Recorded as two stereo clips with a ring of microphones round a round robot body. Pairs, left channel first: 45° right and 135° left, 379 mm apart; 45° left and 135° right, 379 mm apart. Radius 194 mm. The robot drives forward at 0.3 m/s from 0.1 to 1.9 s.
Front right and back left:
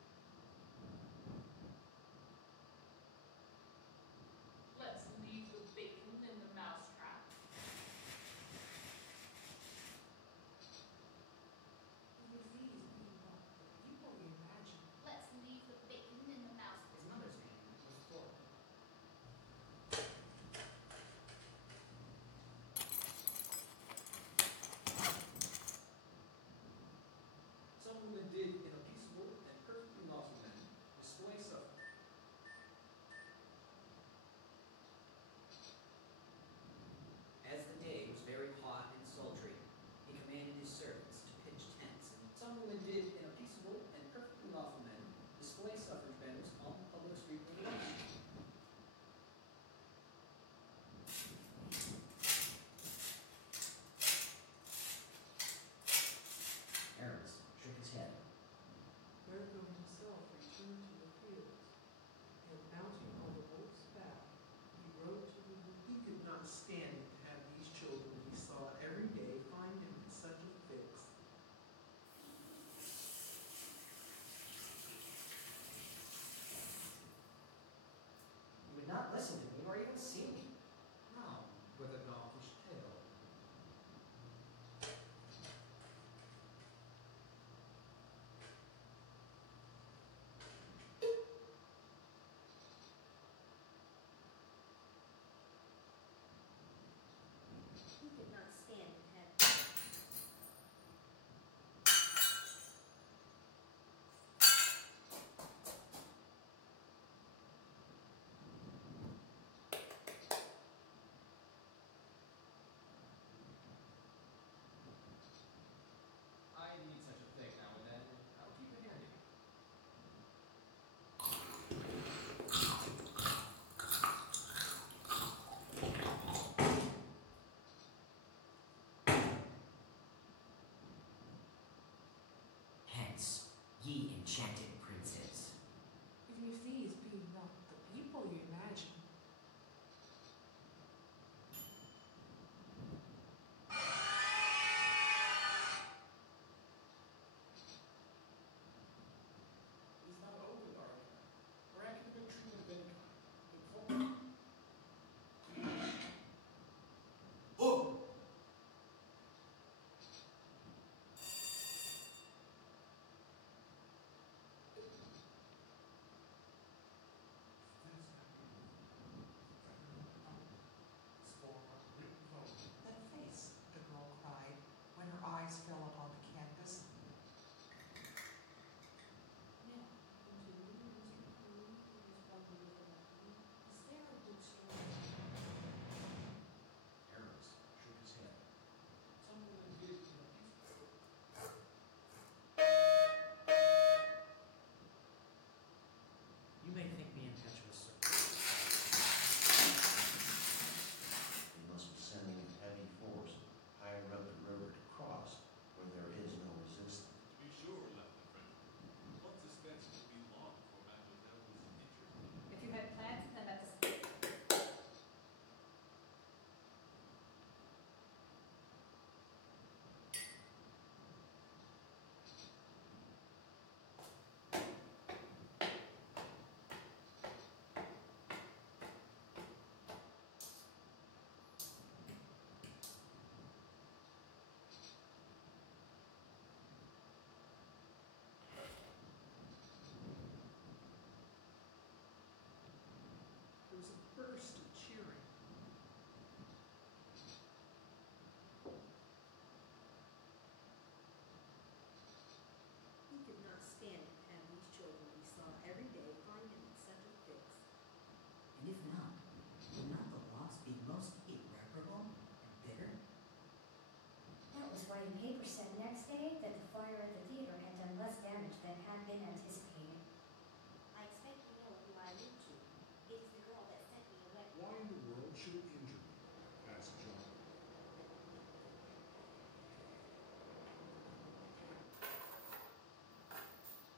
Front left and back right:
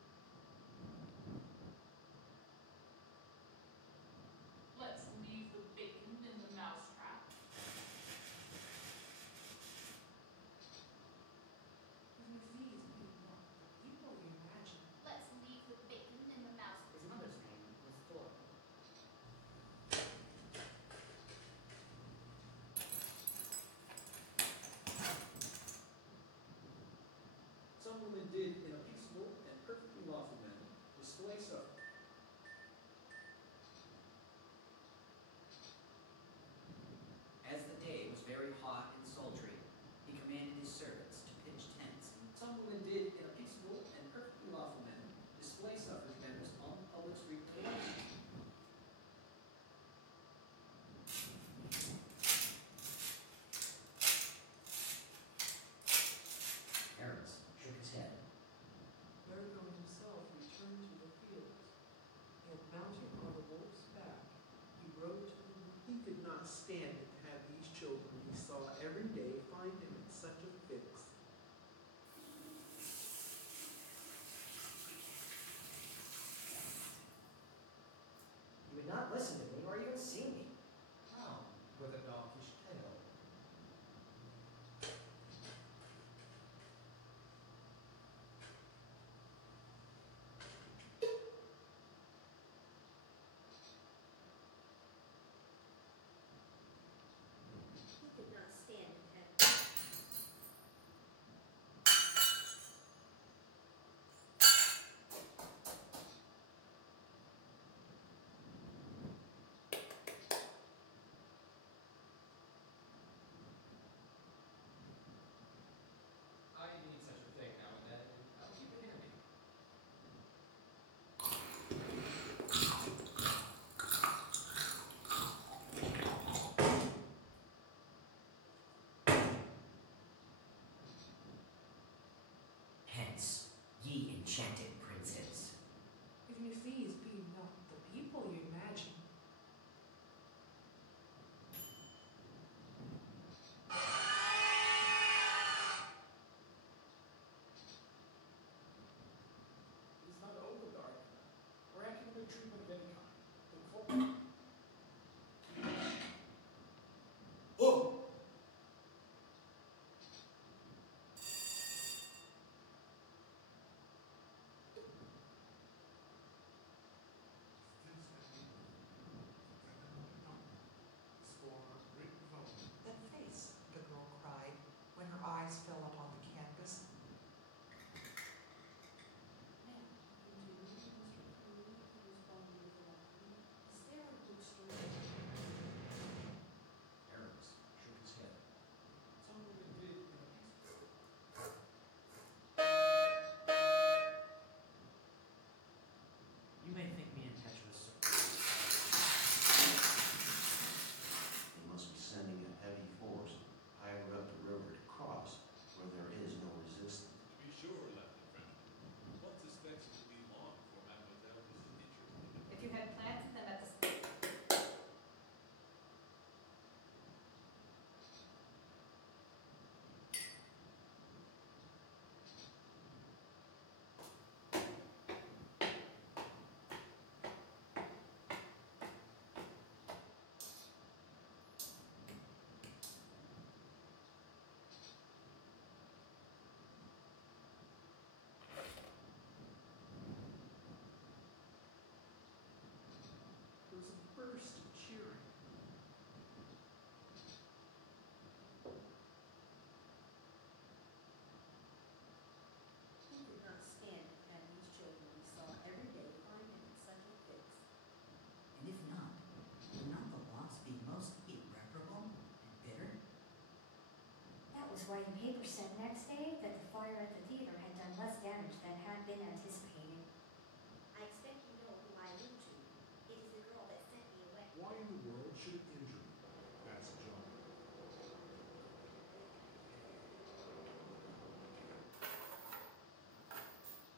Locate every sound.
4.7 s a woman speaking: 110° right, 2 m
7.3 s crumpling: 110° right, 0.9 m
12.2 s a woman speaking: 150° right, 1.6 m
15.0 s a woman speaking: 160° right, 1.6 m
16.9 s a man speaking: 155° left, 1.3 m
19.2 s footsteps: 120° right, 0.9 m; by 22.7 s 105° left, 1.8 m
22.8 s a zipper: 65° right, 0.5 m
27.8 s a man speaking: 125° left, 0.9 m
31.8 s a microwave: 80° left, 1.0 m
37.4 s a man speaking: 75° left, 1.9 m
42.4 s a man speaking: 170° right, 1.7 m
47.5 s a drawer: 170° right, 1.0 m
51.1 s a camera shutter: 140° right, 1.5 m
56.9 s a man speaking: 70° left, 1.8 m
59.3 s a woman speaking: 70° left, 1.9 m
65.9 s a woman speaking: 135° left, 1.3 m
72.0 s a running tap: 150° right, 1.9 m
78.7 s a man speaking: 145° left, 1.5 m
81.1 s a man speaking: 100° right, 1.2 m
84.1 s footsteps: 160° right, 0.6 m; by 90.9 s 95° left, 3.5 m
91.0 s a cowbell: 175° right, 1.1 m
98.0 s a woman speaking: 120° right, 0.8 m
99.4 s breaking glass: 110° right, 1.3 m
105.1 s running footsteps: 135° right, 1.9 m; by 106.1 s 170° right, 1.3 m
109.7 s a clap: 65° left, 0.5 m
116.5 s a man speaking: 170° left, 1.9 m
121.2 s chewing: 175° left, 0.7 m
126.6 s a door slam: 110° right, 1.2 m
132.9 s a woman speaking: 110° right, 1.1 m
136.3 s a woman speaking: 70° left, 0.8 m
141.5 s a microwave: 110° left, 2 m
143.7 s a scream: 150° right, 1.3 m
150.0 s a man speaking: 115° left, 1.4 m
153.9 s a toilet flushing: 135° right, 1.4 m
155.4 s a drawer: 60° left, 1.3 m
157.6 s a shout: 115° left, 1.7 m
161.2 s a bell: 110° right, 1.3 m
164.8 s a cowbell: 115° right, 0.9 m
167.6 s a man speaking: 150° right, 1.9 m
172.8 s a woman speaking: 120° right, 1.1 m
177.7 s a rattle: 130° left, 1.2 m
179.6 s a woman speaking: 85° left, 2 m
184.7 s an explosion: 160° right, 1.5 m
187.1 s a man speaking: 120° left, 1.8 m
189.2 s a man speaking: 100° right, 2 m
190.6 s sawing: 100° right, 0.7 m
192.6 s a fire alarm: 90° right, 2.0 m
196.6 s a man speaking: 55° right, 0.8 m
198.0 s crushing: 80° right, 1.3 m
201.5 s a man speaking: 155° right, 1.8 m
207.3 s a man speaking: 105° left, 1.2 m
212.5 s a woman speaking: 125° right, 1.4 m
213.8 s a clap: 60° right, 0.7 m
220.1 s a clink: 100° left, 1.2 m
224.0 s footsteps: 105° left, 2 m; by 230.0 s 145° right, 1.8 m
230.4 s a dropped coin: 145° right, 1.5 m
232.1 s dripping: 145° right, 1.1 m
238.4 s a squeak: 65° left, 0.7 m
243.7 s a woman speaking: 55° right, 0.9 m
248.7 s knocking: 100° right, 0.8 m
253.1 s a woman speaking: 75° right, 0.8 m
258.6 s a man speaking: 85° left, 1.7 m
264.5 s a woman speaking: 80° left, 2.5 m
270.9 s a woman speaking: 110° right, 0.8 m
274.5 s a man speaking: 60° right, 1.1 m
276.2 s boiling: 145° right, 1.6 m
281.9 s a rattle: straight behind, 0.6 m